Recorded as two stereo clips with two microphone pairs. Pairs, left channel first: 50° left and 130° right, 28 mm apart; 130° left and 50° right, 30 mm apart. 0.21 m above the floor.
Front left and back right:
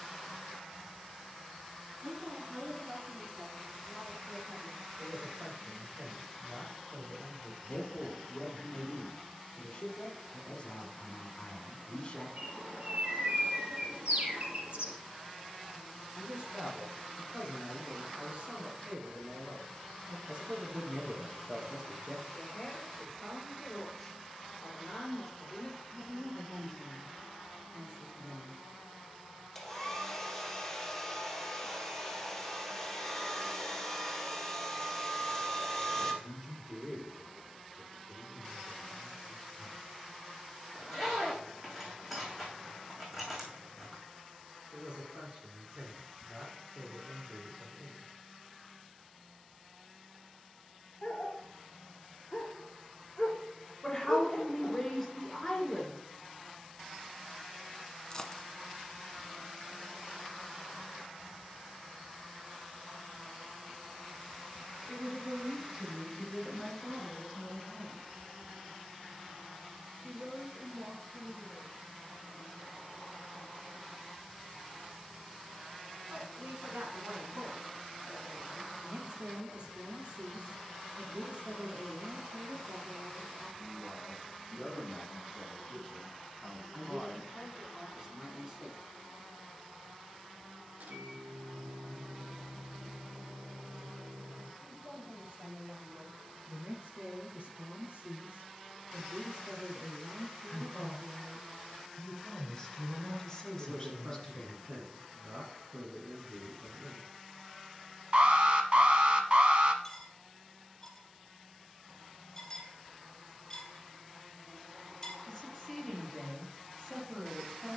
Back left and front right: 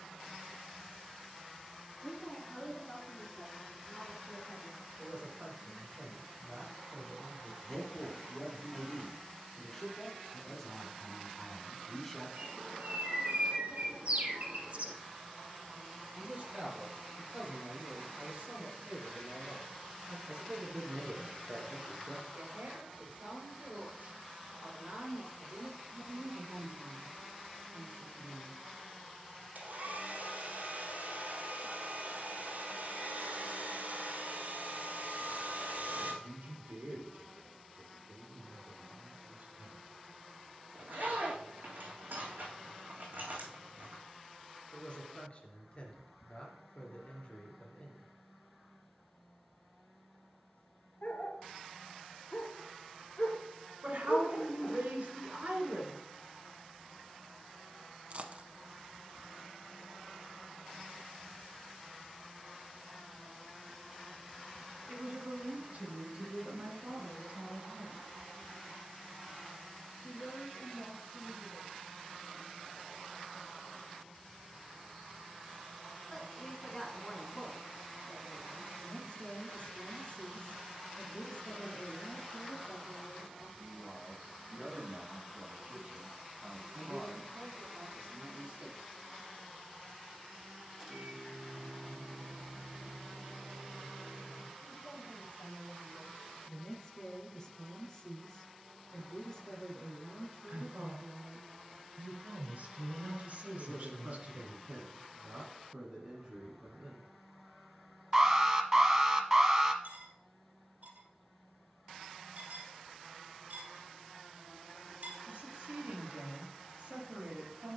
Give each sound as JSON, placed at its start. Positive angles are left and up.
{"t": 2.0, "sound": "a woman speaking", "azimuth_deg": -170, "distance_m": 2.5}
{"t": 5.0, "sound": "a man speaking", "azimuth_deg": -120, "distance_m": 3.5}
{"t": 7.6, "sound": "a man speaking", "azimuth_deg": 60, "distance_m": 1.5}
{"t": 12.4, "sound": "a bird", "azimuth_deg": -85, "distance_m": 4.0}
{"t": 16.2, "sound": "a man speaking", "azimuth_deg": -85, "distance_m": 3.0}
{"t": 20.3, "sound": "a man speaking", "azimuth_deg": -80, "distance_m": 3.0}
{"t": 22.4, "sound": "a woman speaking", "azimuth_deg": -30, "distance_m": 3.5}
{"t": 25.9, "sound": "a woman speaking", "azimuth_deg": -40, "distance_m": 3.0}
{"t": 29.6, "sound": "a hair dryer", "azimuth_deg": -30, "distance_m": 3.0}
{"t": 36.2, "sound": "a man speaking", "azimuth_deg": -55, "distance_m": 3.5}
{"t": 40.8, "sound": "a zipper", "azimuth_deg": -50, "distance_m": 3.0}
{"t": 44.7, "sound": "a man speaking", "azimuth_deg": 180, "distance_m": 3.0}
{"t": 51.0, "sound": "a dog barking", "azimuth_deg": 100, "distance_m": 1.4}
{"t": 53.8, "sound": "a woman speaking", "azimuth_deg": -30, "distance_m": 3.0}
{"t": 58.1, "sound": "a dropped coin", "azimuth_deg": -15, "distance_m": 0.7}
{"t": 64.9, "sound": "a woman speaking", "azimuth_deg": -70, "distance_m": 3.0}
{"t": 70.0, "sound": "a woman speaking", "azimuth_deg": 155, "distance_m": 2.0}
{"t": 76.1, "sound": "a woman speaking", "azimuth_deg": -155, "distance_m": 2.0}
{"t": 78.7, "sound": "a woman speaking", "azimuth_deg": 180, "distance_m": 3.0}
{"t": 83.6, "sound": "a man speaking", "azimuth_deg": -20, "distance_m": 1.6}
{"t": 86.7, "sound": "a man speaking", "azimuth_deg": -70, "distance_m": 2.0}
{"t": 90.8, "sound": "a microwave", "azimuth_deg": -130, "distance_m": 2.5}
{"t": 94.6, "sound": "a woman speaking", "azimuth_deg": -90, "distance_m": 4.5}
{"t": 96.5, "sound": "a woman speaking", "azimuth_deg": -155, "distance_m": 2.5}
{"t": 100.5, "sound": "a woman speaking", "azimuth_deg": -20, "distance_m": 2.5}
{"t": 103.6, "sound": "a man speaking", "azimuth_deg": -95, "distance_m": 2.0}
{"t": 108.1, "sound": "an alarm", "azimuth_deg": -110, "distance_m": 1.1}
{"t": 109.8, "sound": "cutlery clinking", "azimuth_deg": -25, "distance_m": 3.0}
{"t": 115.3, "sound": "a woman speaking", "azimuth_deg": -45, "distance_m": 3.5}